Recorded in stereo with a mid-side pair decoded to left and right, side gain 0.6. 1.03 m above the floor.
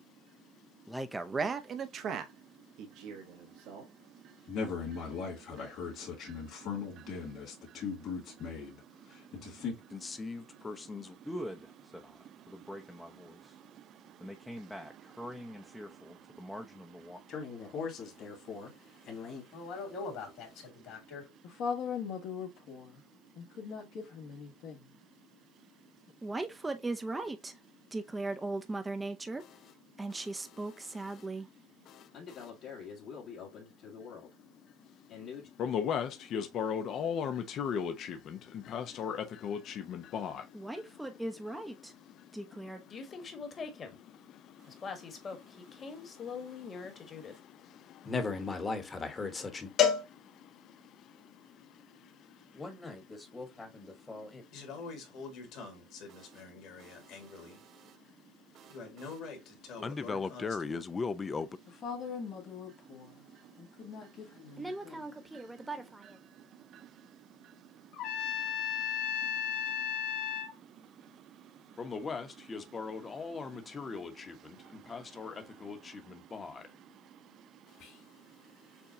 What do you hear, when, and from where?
0.9 s a man speaking: straight ahead, 0.6 m; by 3.9 s 80° right, 1.6 m
4.5 s a man speaking: 50° left, 2.5 m
9.9 s a man speaking: 20° left, 0.8 m
11.2 s a man speaking: straight ahead, 0.7 m
17.3 s a man speaking: 50° left, 2.5 m
19.5 s a man speaking: 60° left, 3 m
21.4 s a woman speaking: 65° left, 1.6 m
26.2 s a woman speaking: 20° right, 0.6 m
32.1 s a man speaking: 55° left, 1.6 m
35.6 s a man speaking: 50° left, 0.7 m
40.5 s a woman speaking: 5° right, 0.7 m
42.9 s a woman speaking: 35° left, 1.5 m
48.0 s a man speaking: 25° left, 1.2 m
49.8 s a cowbell: 50° left, 1.8 m
52.5 s a man speaking: 15° left, 1.3 m
54.5 s a man speaking: 60° left, 2.5 m
59.8 s a man speaking: 25° left, 0.5 m
61.7 s a woman speaking: 45° left, 2 m
64.6 s a woman speaking: 10° right, 1.1 m
67.9 s a trumpet: 60° left, 1.9 m
71.8 s a man speaking: 25° left, 1.1 m
77.8 s whispering: 60° left, 2.5 m